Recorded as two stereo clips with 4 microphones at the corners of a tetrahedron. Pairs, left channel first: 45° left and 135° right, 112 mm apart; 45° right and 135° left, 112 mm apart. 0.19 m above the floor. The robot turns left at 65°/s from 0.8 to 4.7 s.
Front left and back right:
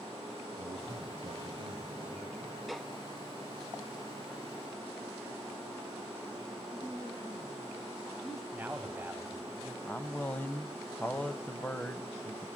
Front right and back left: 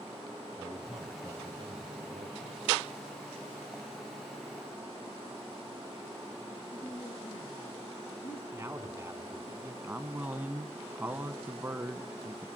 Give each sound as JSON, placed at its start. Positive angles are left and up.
{"t": 0.6, "sound": "a man speaking", "azimuth_deg": -135, "distance_m": 5.5}
{"t": 6.7, "sound": "a woman speaking", "azimuth_deg": -15, "distance_m": 4.0}
{"t": 8.5, "sound": "a man speaking", "azimuth_deg": 165, "distance_m": 1.8}
{"t": 9.8, "sound": "a man speaking", "azimuth_deg": 100, "distance_m": 1.1}